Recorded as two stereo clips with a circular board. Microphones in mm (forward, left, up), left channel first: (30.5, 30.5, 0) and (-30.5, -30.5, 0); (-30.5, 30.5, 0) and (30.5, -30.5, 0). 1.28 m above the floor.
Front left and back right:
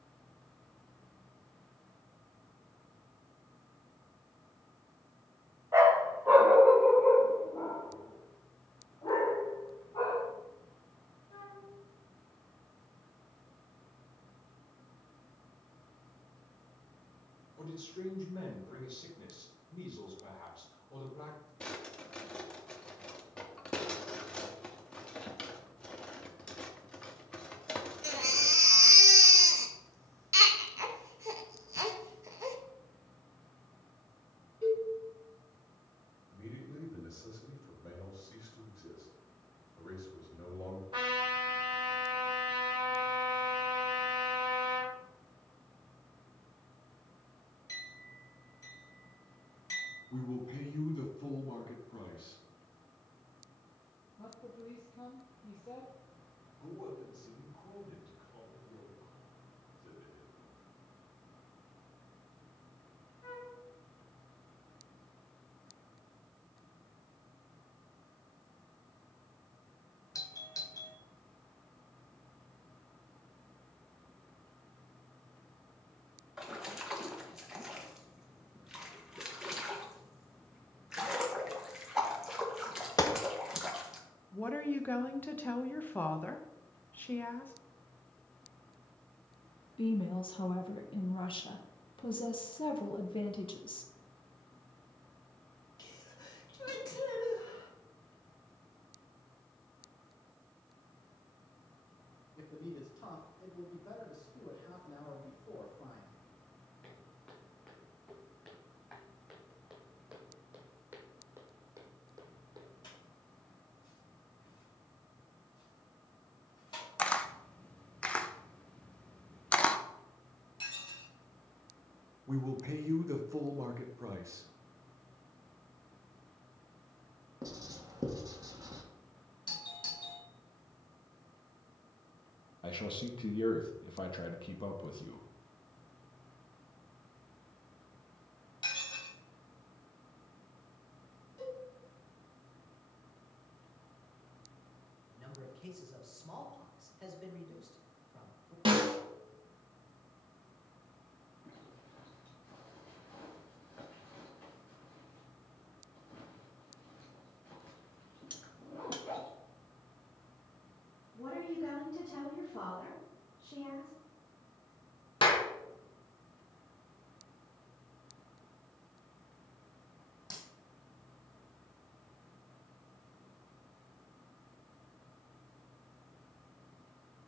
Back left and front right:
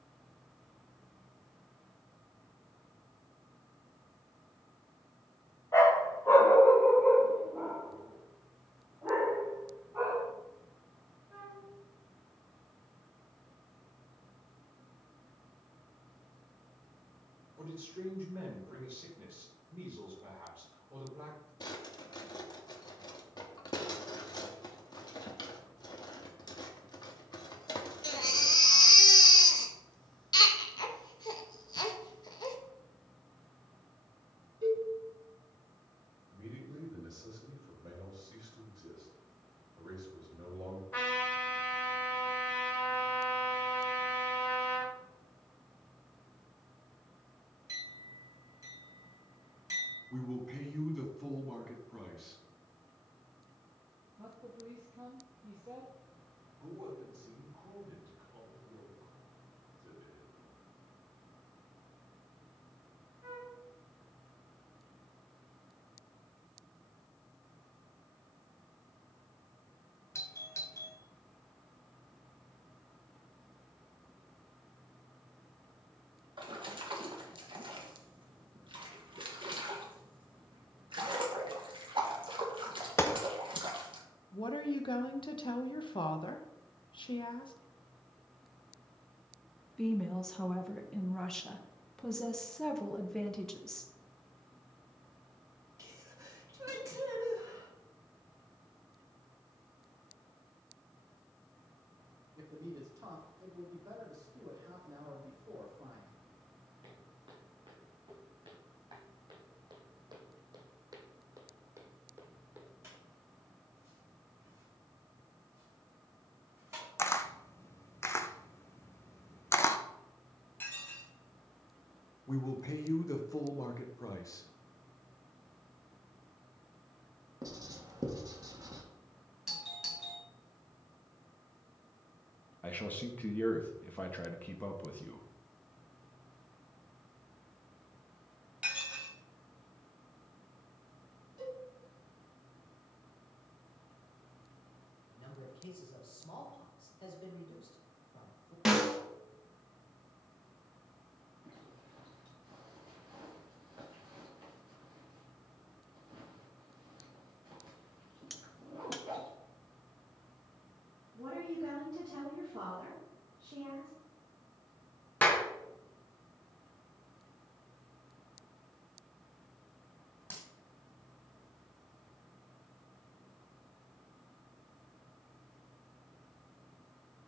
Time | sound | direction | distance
5.7 | a dog barking | straight behind | 1.6 m
11.3 | a flute | 25° left | 3 m
17.6 | a man speaking | 20° left | 4 m
21.6 | a drawer | 120° left | 1.0 m
28.0 | a baby crying | 170° left | 1.0 m
34.6 | a cowbell | 15° right | 4 m
36.3 | a man speaking | 5° right | 4.5 m
40.9 | a trumpet | 160° right | 4 m
47.7 | a clink | straight ahead | 4.5 m
50.1 | a man speaking | 40° left | 3 m
54.2 | a man speaking | 5° left | 1.9 m
56.6 | a man speaking | 10° left | 4.5 m
63.2 | a flute | 5° left | 3.5 m
70.2 | a doorbell | 85° left | 1.1 m
76.4 | a splash | 50° right | 1.4 m
83.0 | a gunshot | 80° left | 0.8 m
84.3 | a woman speaking | 115° left | 1.0 m
89.8 | a woman speaking | 50° left | 1.4 m
95.8 | a sneeze | 5° left | 2.5 m
102.4 | a man speaking | 5° left | 2.5 m
106.8 | footsteps | 30° right | 4 m
112.8 | a squeak | 15° left | 4.5 m
117.0 | a camera shutter | 110° left | 0.6 m
120.6 | dishes clattering | 65° left | 1.3 m
122.3 | a man speaking | straight behind | 1.0 m
127.4 | writing | 90° right | 1.4 m
129.5 | a doorbell | 40° left | 2.5 m
132.6 | a man speaking | 65° left | 1.3 m
138.6 | dishes clattering | 30° left | 0.9 m
141.4 | a cowbell | 5° right | 4.5 m
145.1 | a man speaking | 140° left | 2.5 m
148.7 | a snare drum | 130° right | 1.4 m
151.4 | a zipper | 20° right | 4.5 m
158.3 | a crack | 135° right | 0.9 m
161.1 | a woman speaking | 5° right | 3.5 m
165.2 | a clap | 65° left | 1.3 m
170.3 | a dropped coin | 70° left | 2.5 m